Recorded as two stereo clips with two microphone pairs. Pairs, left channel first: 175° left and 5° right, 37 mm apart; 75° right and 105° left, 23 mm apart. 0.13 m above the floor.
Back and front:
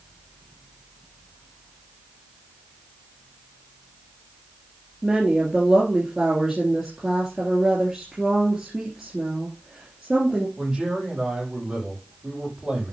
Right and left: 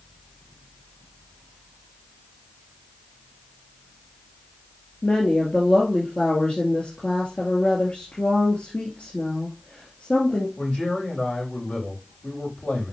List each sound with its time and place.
5.0 s a woman speaking: 85° right, 2 m
10.6 s a man speaking: 80° right, 5.5 m